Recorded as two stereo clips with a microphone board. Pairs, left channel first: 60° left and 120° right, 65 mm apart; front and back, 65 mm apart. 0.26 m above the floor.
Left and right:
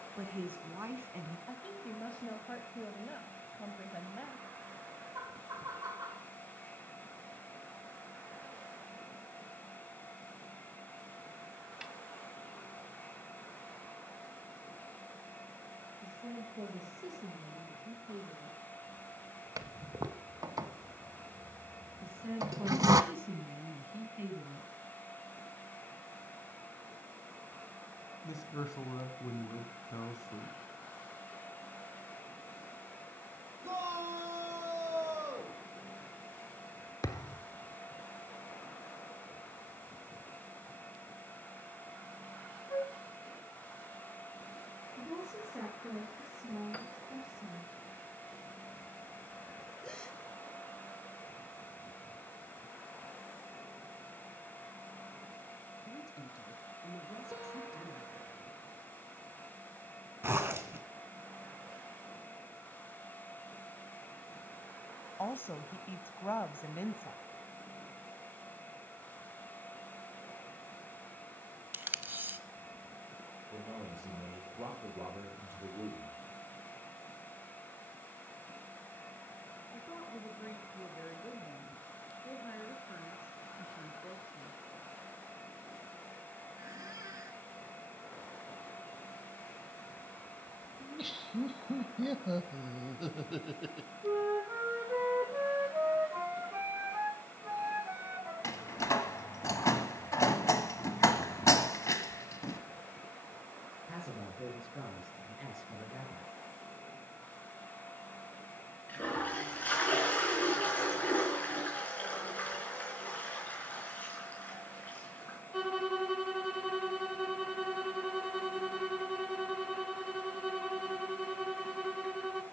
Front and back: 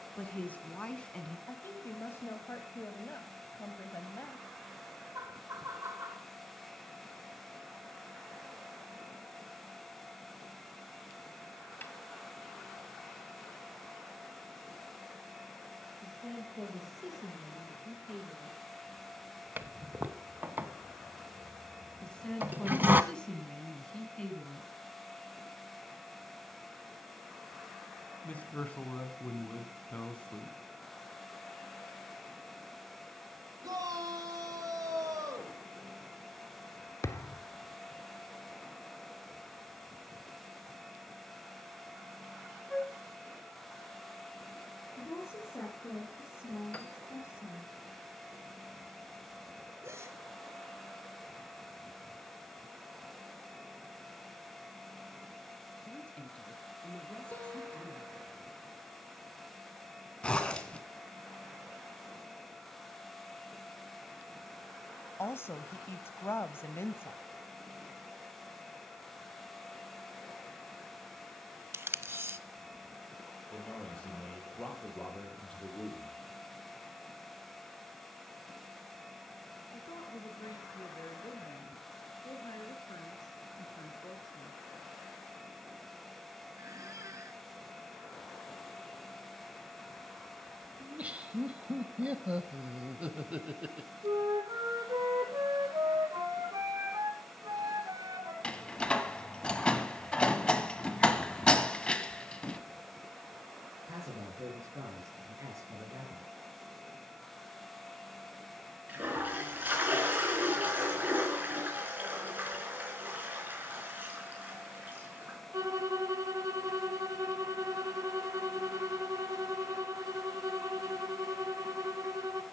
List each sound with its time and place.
0.2 s a woman speaking: 60° right, 2.5 m; by 1.4 s 80° right, 1.7 m
1.5 s a woman speaking: 10° left, 1.7 m
5.2 s laughter: 145° right, 3 m
11.8 s a snare drum: 40° right, 2 m
16.0 s a woman speaking: 90° right, 7 m
19.6 s a toilet flushing: 125° right, 1.0 m
22.0 s a woman speaking: 75° right, 2.5 m
28.2 s a man speaking: 65° left, 2.5 m
33.6 s a shout: 165° right, 7 m
37.0 s a thud: 35° left, 1.4 m
42.7 s a flute: 75° left, 1.0 m
45.0 s a woman speaking: 40° right, 5 m
46.7 s a piano: 30° left, 1.2 m
49.8 s a gasp: 135° left, 1.3 m
55.9 s a woman speaking: 70° left, 4 m
57.3 s a guitar: 60° right, 5 m
60.2 s a zipper: 75° right, 2 m
65.2 s a woman speaking: 25° left, 1.2 m
71.7 s tape being pulled: 160° right, 0.8 m
73.5 s a man speaking: 75° right, 6 m
79.7 s a woman speaking: 5° left, 3.5 m
86.6 s a squeak: 150° right, 2.5 m
90.8 s laughter: 160° left, 0.9 m
94.0 s a flute: 175° right, 5.5 m
98.4 s a door slam: 70° left, 1.3 m
103.9 s a man speaking: 150° left, 4.5 m
108.9 s a toilet flushing: 120° left, 4 m
115.5 s a violin: 155° left, 2 m